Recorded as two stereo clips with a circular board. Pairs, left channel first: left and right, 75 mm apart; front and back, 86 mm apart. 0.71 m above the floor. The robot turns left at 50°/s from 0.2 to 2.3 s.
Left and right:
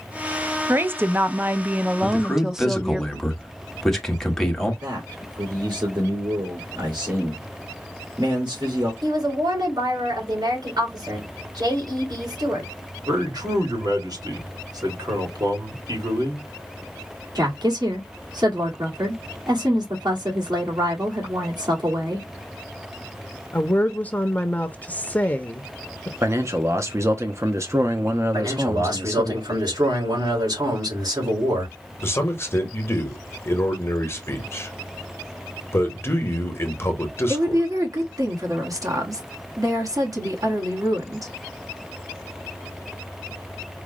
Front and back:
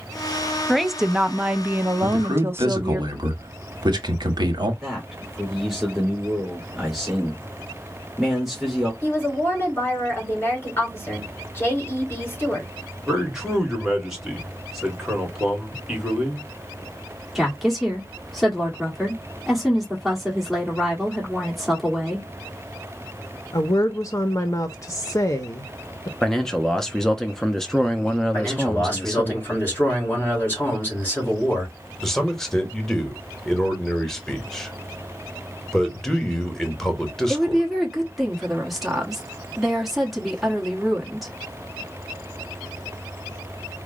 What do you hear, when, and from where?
0.7 s a woman speaking: 85° right, 0.5 m; by 3.0 s 165° right, 0.5 m
2.0 s a man speaking: 170° right, 1.3 m; by 4.7 s 175° left, 1.3 m
4.8 s a man speaking: 95° right, 1.8 m
9.0 s a woman speaking: 65° right, 3.5 m
13.1 s a man speaking: 95° right, 1.9 m
17.4 s a woman speaking: 90° right, 1.7 m
23.5 s a woman speaking: 30° left, 0.6 m
26.2 s a man speaking: 80° right, 0.6 m
28.3 s a man speaking: 65° right, 3 m
32.0 s a man speaking: 80° left, 1.2 m
37.3 s a woman speaking: 90° right, 1.4 m